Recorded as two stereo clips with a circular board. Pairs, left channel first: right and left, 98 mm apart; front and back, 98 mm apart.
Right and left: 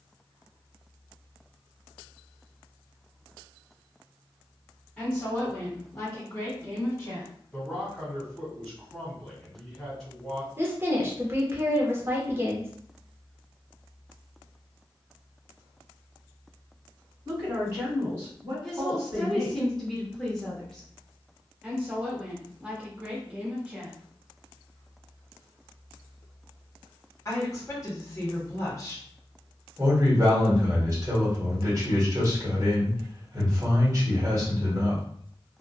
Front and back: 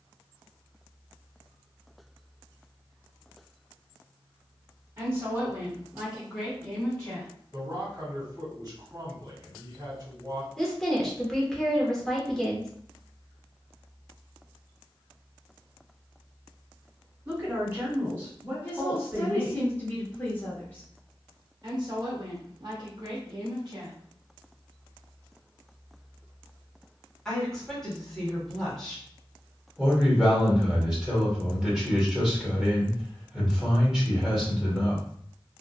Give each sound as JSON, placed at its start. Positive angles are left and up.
{"t": 5.0, "sound": "a woman speaking", "azimuth_deg": -160, "distance_m": 1.5}
{"t": 7.5, "sound": "a man speaking", "azimuth_deg": -175, "distance_m": 1.7}
{"t": 10.6, "sound": "a woman speaking", "azimuth_deg": 80, "distance_m": 0.8}
{"t": 17.2, "sound": "a woman speaking", "azimuth_deg": 135, "distance_m": 1.7}
{"t": 18.6, "sound": "a woman speaking", "azimuth_deg": -10, "distance_m": 0.8}
{"t": 21.6, "sound": "a woman speaking", "azimuth_deg": 160, "distance_m": 1.2}
{"t": 27.2, "sound": "a woman speaking", "azimuth_deg": -80, "distance_m": 1.3}
{"t": 29.8, "sound": "a man speaking", "azimuth_deg": 105, "distance_m": 1.3}